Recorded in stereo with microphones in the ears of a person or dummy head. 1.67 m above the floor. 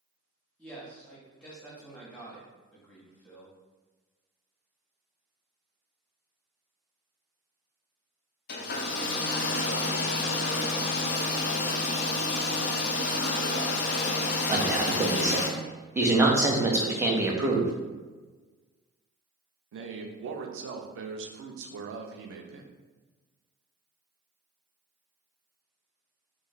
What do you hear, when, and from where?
0.6 s a man speaking: 5° left (ahead or behind), 0.9 m
8.5 s a hair dryer: 65° left (ahead or behind), 0.6 m
14.5 s a man speaking: 15° right (ahead or behind), 0.5 m
19.7 s a man speaking: 65° right (ahead or behind), 0.5 m